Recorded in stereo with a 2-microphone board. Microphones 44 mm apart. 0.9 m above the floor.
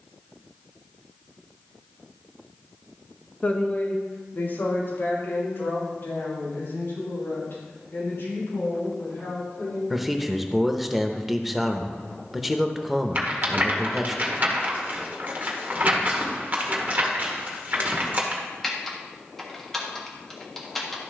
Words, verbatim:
Suddenly, they saw its back end drop down as into a rut, and the G-pole, with Hal clinging... Her features bore the stamp of deep sorrow, but she looked calmer and more compassionate.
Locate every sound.
3.4 s a woman speaking: 30° left (ahead or behind), 1.0 m; by 9.8 s 60° left (ahead or behind), 9 m
9.9 s a man speaking: 5° right (ahead or behind), 0.8 m
13.2 s a rattle: 40° right (ahead or behind), 1.5 m
18.6 s typing on a keyboard: 5° left (ahead or behind), 1.5 m